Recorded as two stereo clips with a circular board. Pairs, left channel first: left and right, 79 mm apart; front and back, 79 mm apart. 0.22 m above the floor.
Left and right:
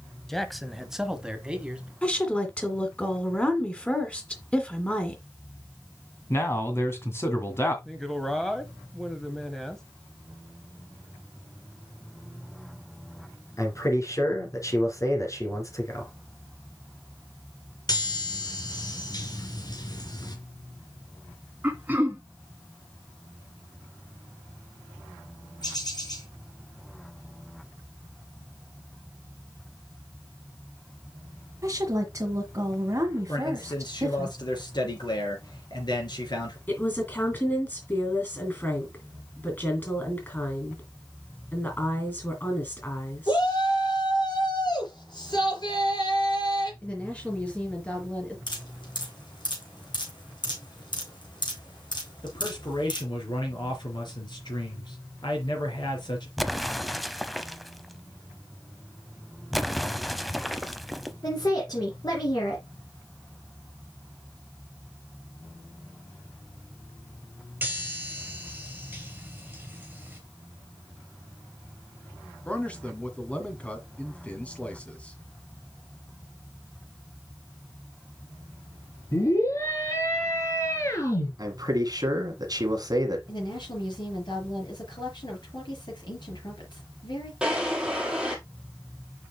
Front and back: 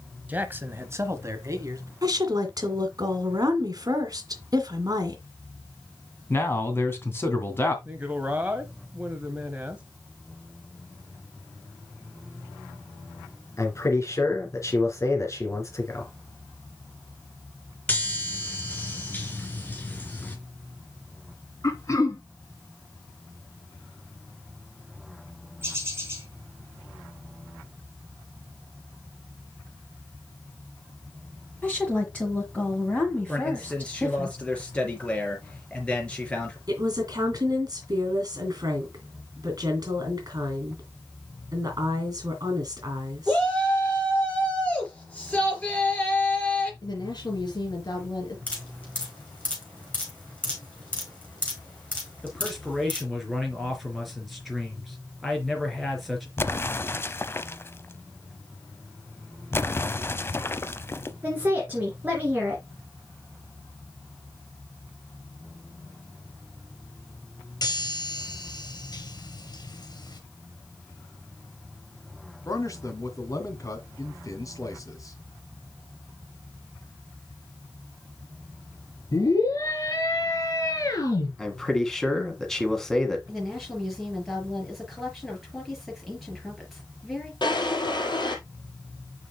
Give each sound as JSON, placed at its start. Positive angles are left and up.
{"t": 0.3, "sound": "a man speaking", "azimuth_deg": 170, "distance_m": 1.0}
{"t": 2.0, "sound": "a woman speaking", "azimuth_deg": 160, "distance_m": 1.9}
{"t": 6.3, "sound": "a man speaking", "azimuth_deg": 45, "distance_m": 2.0}
{"t": 7.8, "sound": "a woman speaking", "azimuth_deg": 165, "distance_m": 0.9}
{"t": 13.6, "sound": "a man speaking", "azimuth_deg": 45, "distance_m": 2.5}
{"t": 17.9, "sound": "a chime", "azimuth_deg": 65, "distance_m": 2.0}
{"t": 21.6, "sound": "throat clearing", "azimuth_deg": -30, "distance_m": 2.0}
{"t": 25.6, "sound": "a bird", "azimuth_deg": 125, "distance_m": 2.5}
{"t": 31.6, "sound": "a woman speaking", "azimuth_deg": -65, "distance_m": 1.6}
{"t": 33.3, "sound": "a man speaking", "azimuth_deg": 75, "distance_m": 3.5}
{"t": 36.7, "sound": "a woman speaking", "azimuth_deg": 150, "distance_m": 3.5}
{"t": 43.3, "sound": "a shout", "azimuth_deg": 70, "distance_m": 4.5}
{"t": 46.8, "sound": "a woman speaking", "azimuth_deg": 15, "distance_m": 3.0}
{"t": 48.5, "sound": "dripping", "azimuth_deg": 75, "distance_m": 4.5}
{"t": 52.2, "sound": "a man speaking", "azimuth_deg": 90, "distance_m": 3.5}
{"t": 56.4, "sound": "an explosion", "azimuth_deg": 0, "distance_m": 0.5}
{"t": 61.2, "sound": "a woman speaking", "azimuth_deg": 115, "distance_m": 2.5}
{"t": 67.6, "sound": "a chime", "azimuth_deg": -25, "distance_m": 2.5}
{"t": 72.5, "sound": "a man speaking", "azimuth_deg": 20, "distance_m": 2.0}
{"t": 79.1, "sound": "a scream", "azimuth_deg": 40, "distance_m": 3.5}
{"t": 81.4, "sound": "a man speaking", "azimuth_deg": -85, "distance_m": 1.6}
{"t": 83.3, "sound": "a woman speaking", "azimuth_deg": 90, "distance_m": 5.0}
{"t": 87.4, "sound": "a drawer", "azimuth_deg": -10, "distance_m": 2.0}